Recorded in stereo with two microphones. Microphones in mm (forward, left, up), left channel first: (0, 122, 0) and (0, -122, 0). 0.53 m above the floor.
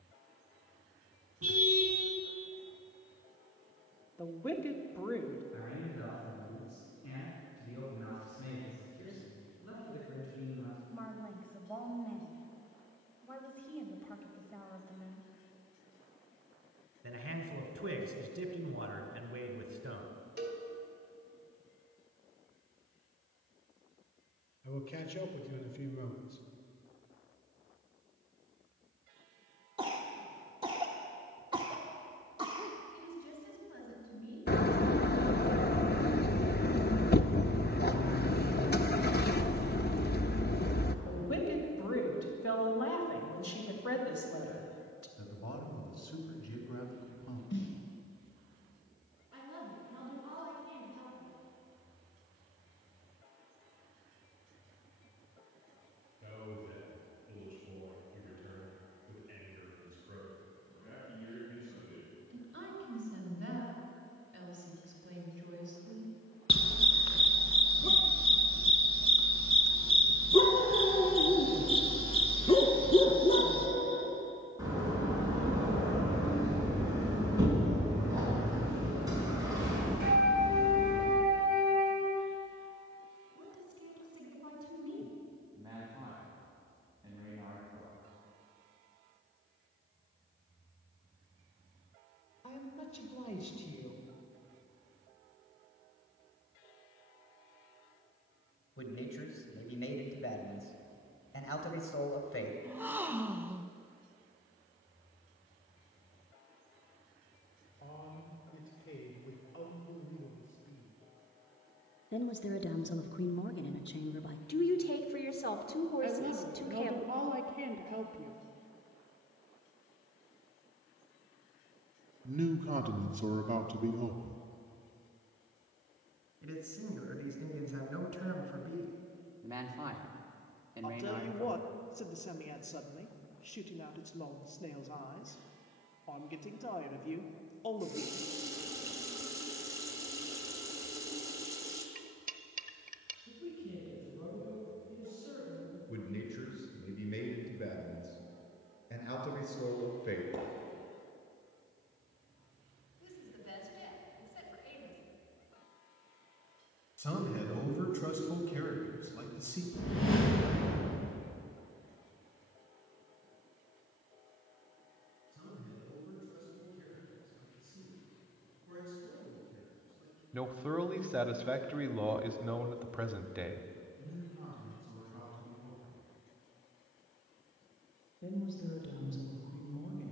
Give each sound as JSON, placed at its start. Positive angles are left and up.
{"t": 1.4, "sound": "a car horn", "side_deg": -70, "distance_m": 3.0}
{"t": 4.2, "sound": "a woman speaking", "side_deg": 10, "distance_m": 1.2}
{"t": 5.5, "sound": "a man speaking", "side_deg": 80, "distance_m": 4.5}
{"t": 10.9, "sound": "a woman speaking", "side_deg": 5, "distance_m": 2.5}
{"t": 17.0, "sound": "a man speaking", "side_deg": -65, "distance_m": 1.4}
{"t": 20.4, "sound": "a cowbell", "side_deg": -40, "distance_m": 2.5}
{"t": 24.6, "sound": "a man speaking", "side_deg": 40, "distance_m": 1.5}
{"t": 29.8, "sound": "a cough", "side_deg": -20, "distance_m": 1.0}
{"t": 32.9, "sound": "a woman speaking", "side_deg": 70, "distance_m": 5.0}
{"t": 34.5, "sound": "a door slam", "side_deg": 40, "distance_m": 0.6}
{"t": 41.0, "sound": "a woman speaking", "side_deg": 70, "distance_m": 2.5}
{"t": 45.2, "sound": "a man speaking", "side_deg": 75, "distance_m": 2.5}
{"t": 47.5, "sound": "a snare drum", "side_deg": 50, "distance_m": 1.9}
{"t": 49.3, "sound": "a woman speaking", "side_deg": -20, "distance_m": 6.0}
{"t": 56.2, "sound": "a man speaking", "side_deg": -35, "distance_m": 3.5}
{"t": 60.7, "sound": "a man speaking", "side_deg": 55, "distance_m": 4.5}
{"t": 62.3, "sound": "a woman speaking", "side_deg": -50, "distance_m": 4.0}
{"t": 66.5, "sound": "a dog barking", "side_deg": 25, "distance_m": 1.3}
{"t": 74.6, "sound": "a door slam", "side_deg": -15, "distance_m": 5.0}
{"t": 80.0, "sound": "a flute", "side_deg": -45, "distance_m": 3.5}
{"t": 83.3, "sound": "a woman speaking", "side_deg": -65, "distance_m": 5.0}
{"t": 85.5, "sound": "a man speaking", "side_deg": -15, "distance_m": 3.5}
{"t": 92.4, "sound": "a woman speaking", "side_deg": 25, "distance_m": 2.0}
{"t": 98.8, "sound": "a man speaking", "side_deg": 60, "distance_m": 2.0}
{"t": 102.6, "sound": "a gasp", "side_deg": -10, "distance_m": 0.5}
{"t": 107.8, "sound": "a man speaking", "side_deg": 50, "distance_m": 1.6}
{"t": 112.1, "sound": "a woman speaking", "side_deg": 50, "distance_m": 1.0}
{"t": 114.5, "sound": "a woman speaking", "side_deg": 40, "distance_m": 1.0}
{"t": 116.0, "sound": "a woman speaking", "side_deg": -35, "distance_m": 0.8}
{"t": 122.2, "sound": "a man speaking", "side_deg": -30, "distance_m": 0.7}
{"t": 126.4, "sound": "a man speaking", "side_deg": -70, "distance_m": 2.5}
{"t": 129.4, "sound": "a man speaking", "side_deg": -15, "distance_m": 1.4}
{"t": 130.8, "sound": "a woman speaking", "side_deg": 30, "distance_m": 1.0}
{"t": 137.8, "sound": "a running tap", "side_deg": -15, "distance_m": 1.5}
{"t": 141.9, "sound": "cutlery clinking", "side_deg": -35, "distance_m": 0.7}
{"t": 143.3, "sound": "a man speaking", "side_deg": 10, "distance_m": 7.0}
{"t": 145.9, "sound": "a man speaking", "side_deg": 40, "distance_m": 2.5}
{"t": 150.3, "sound": "a splash", "side_deg": -15, "distance_m": 5.0}
{"t": 153.0, "sound": "a woman speaking", "side_deg": 70, "distance_m": 3.5}
{"t": 157.0, "sound": "a man speaking", "side_deg": 10, "distance_m": 3.0}
{"t": 159.7, "sound": "a whoosh", "side_deg": 60, "distance_m": 3.0}
{"t": 165.3, "sound": "a man speaking", "side_deg": -55, "distance_m": 5.0}
{"t": 170.3, "sound": "a man speaking", "side_deg": -5, "distance_m": 0.9}
{"t": 173.9, "sound": "a man speaking", "side_deg": -25, "distance_m": 3.5}
{"t": 178.2, "sound": "a woman speaking", "side_deg": 50, "distance_m": 2.0}